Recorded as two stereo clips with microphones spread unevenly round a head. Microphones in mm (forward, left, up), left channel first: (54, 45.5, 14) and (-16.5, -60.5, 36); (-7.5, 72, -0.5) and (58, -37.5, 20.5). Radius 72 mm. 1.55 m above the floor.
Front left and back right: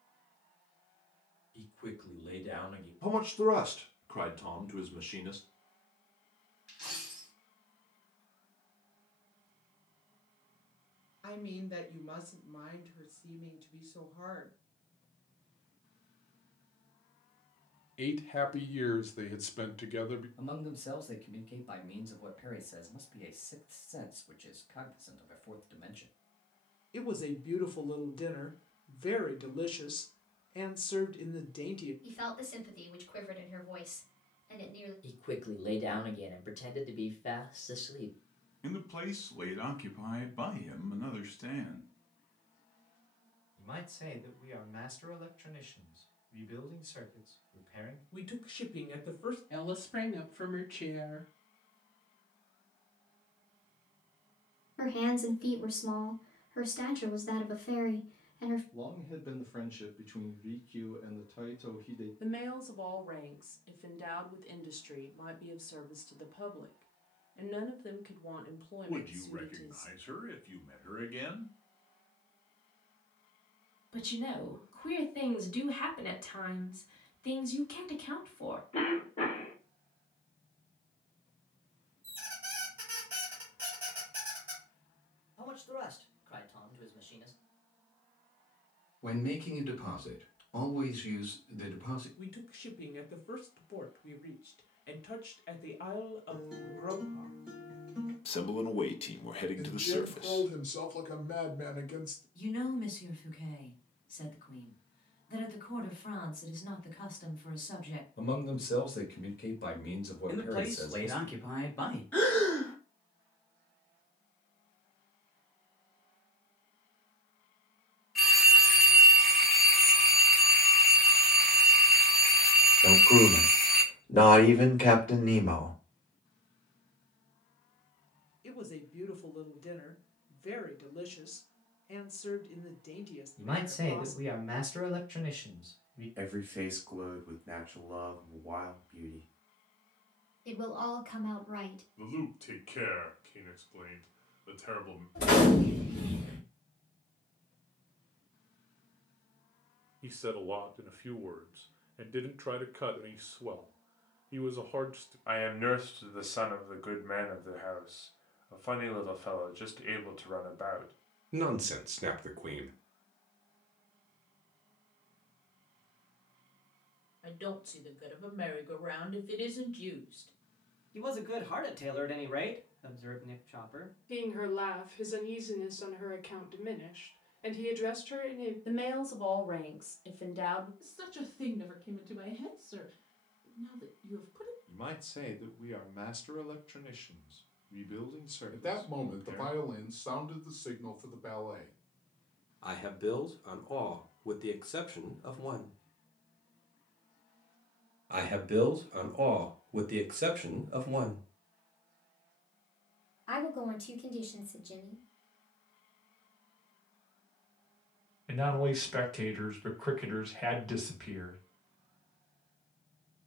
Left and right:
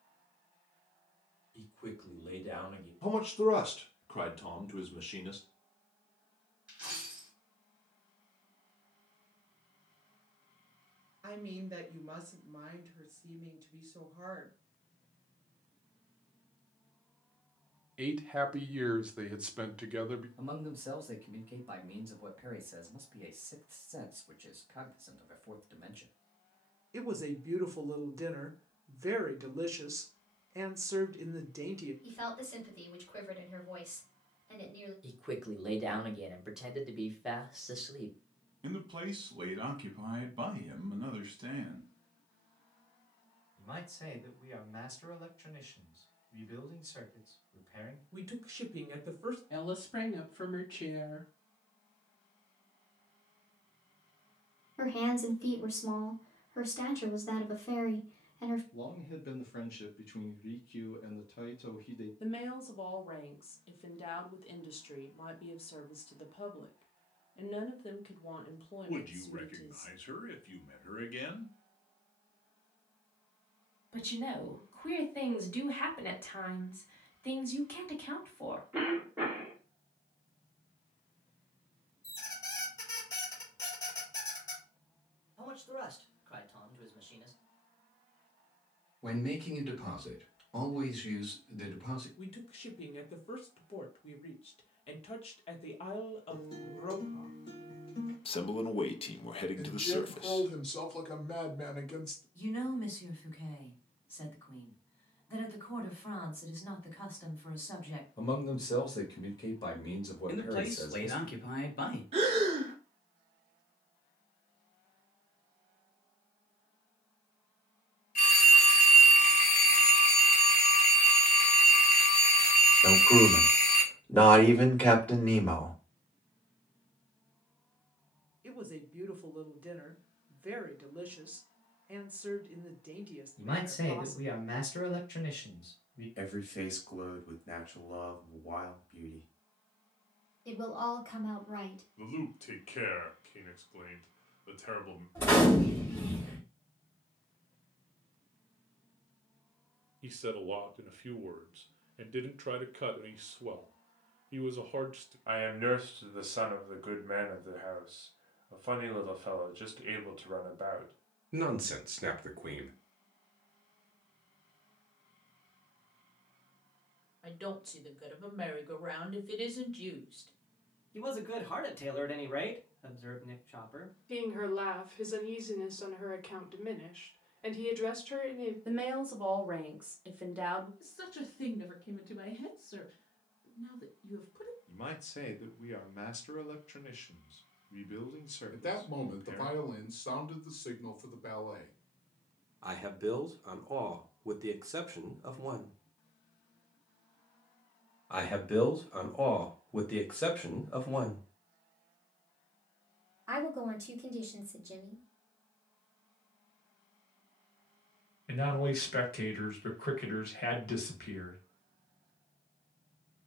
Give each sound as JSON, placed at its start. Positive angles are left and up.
{"t": 1.5, "sound": "a man speaking", "azimuth_deg": 55, "distance_m": 1.8}
{"t": 3.0, "sound": "a man speaking", "azimuth_deg": 80, "distance_m": 1.4}
{"t": 6.7, "sound": "a dropped coin", "azimuth_deg": -60, "distance_m": 1.4}
{"t": 11.2, "sound": "a woman speaking", "azimuth_deg": 10, "distance_m": 1.9}
{"t": 18.0, "sound": "a man speaking", "azimuth_deg": 20, "distance_m": 0.7}
{"t": 20.4, "sound": "a man speaking", "azimuth_deg": 10, "distance_m": 1.4}
{"t": 26.9, "sound": "a woman speaking", "azimuth_deg": 10, "distance_m": 0.8}
{"t": 32.0, "sound": "a woman speaking", "azimuth_deg": 55, "distance_m": 2.0}
{"t": 35.0, "sound": "a man speaking", "azimuth_deg": 25, "distance_m": 1.0}
{"t": 38.6, "sound": "a man speaking", "azimuth_deg": -10, "distance_m": 1.0}
{"t": 43.6, "sound": "a man speaking", "azimuth_deg": 55, "distance_m": 2.0}
{"t": 48.1, "sound": "a woman speaking", "azimuth_deg": 5, "distance_m": 1.2}
{"t": 49.5, "sound": "a woman speaking", "azimuth_deg": 65, "distance_m": 1.6}
{"t": 54.8, "sound": "a woman speaking", "azimuth_deg": 50, "distance_m": 1.5}
{"t": 58.7, "sound": "a man speaking", "azimuth_deg": 135, "distance_m": 0.6}
{"t": 62.2, "sound": "a woman speaking", "azimuth_deg": 75, "distance_m": 0.9}
{"t": 68.9, "sound": "a man speaking", "azimuth_deg": 125, "distance_m": 0.7}
{"t": 73.9, "sound": "a woman speaking", "azimuth_deg": 50, "distance_m": 2.0}
{"t": 78.7, "sound": "a cough", "azimuth_deg": 20, "distance_m": 1.7}
{"t": 82.0, "sound": "a squeak", "azimuth_deg": -175, "distance_m": 1.1}
{"t": 85.4, "sound": "a man speaking", "azimuth_deg": 25, "distance_m": 1.5}
{"t": 89.0, "sound": "a man speaking", "azimuth_deg": 25, "distance_m": 1.5}
{"t": 92.2, "sound": "a woman speaking", "azimuth_deg": 80, "distance_m": 1.0}
{"t": 96.3, "sound": "a guitar", "azimuth_deg": 170, "distance_m": 0.9}
{"t": 98.2, "sound": "a man speaking", "azimuth_deg": 90, "distance_m": 0.5}
{"t": 99.6, "sound": "a woman speaking", "azimuth_deg": 35, "distance_m": 1.9}
{"t": 102.3, "sound": "a woman speaking", "azimuth_deg": 50, "distance_m": 2.0}
{"t": 108.2, "sound": "a man speaking", "azimuth_deg": 60, "distance_m": 1.5}
{"t": 110.3, "sound": "a man speaking", "azimuth_deg": 130, "distance_m": 1.0}
{"t": 112.1, "sound": "breathing", "azimuth_deg": -20, "distance_m": 0.8}
{"t": 118.2, "sound": "a phone ringing", "azimuth_deg": 155, "distance_m": 0.7}
{"t": 122.8, "sound": "a man speaking", "azimuth_deg": 45, "distance_m": 1.7}
{"t": 128.4, "sound": "a woman speaking", "azimuth_deg": 20, "distance_m": 0.9}
{"t": 133.4, "sound": "a man speaking", "azimuth_deg": 145, "distance_m": 1.1}
{"t": 136.2, "sound": "a man speaking", "azimuth_deg": 160, "distance_m": 0.8}
{"t": 140.4, "sound": "a woman speaking", "azimuth_deg": 60, "distance_m": 1.8}
{"t": 142.0, "sound": "a man speaking", "azimuth_deg": 95, "distance_m": 0.9}
{"t": 145.2, "sound": "a gunshot", "azimuth_deg": 45, "distance_m": 1.7}
{"t": 150.0, "sound": "a man speaking", "azimuth_deg": -60, "distance_m": 0.5}
{"t": 155.3, "sound": "a man speaking", "azimuth_deg": -5, "distance_m": 0.9}
{"t": 161.3, "sound": "a man speaking", "azimuth_deg": -90, "distance_m": 0.5}
{"t": 167.2, "sound": "a woman speaking", "azimuth_deg": 30, "distance_m": 1.7}
{"t": 170.9, "sound": "a man speaking", "azimuth_deg": 45, "distance_m": 1.4}
{"t": 174.1, "sound": "a woman speaking", "azimuth_deg": 40, "distance_m": 1.7}
{"t": 178.7, "sound": "a woman speaking", "azimuth_deg": 15, "distance_m": 1.1}
{"t": 180.8, "sound": "a woman speaking", "azimuth_deg": 145, "distance_m": 0.8}
{"t": 184.7, "sound": "a man speaking", "azimuth_deg": 100, "distance_m": 0.7}
{"t": 188.5, "sound": "a man speaking", "azimuth_deg": 135, "distance_m": 0.9}
{"t": 192.6, "sound": "a man speaking", "azimuth_deg": -5, "distance_m": 0.6}
{"t": 198.1, "sound": "a man speaking", "azimuth_deg": -155, "distance_m": 0.6}
{"t": 203.3, "sound": "a woman speaking", "azimuth_deg": 10, "distance_m": 1.6}
{"t": 208.3, "sound": "a man speaking", "azimuth_deg": 150, "distance_m": 1.1}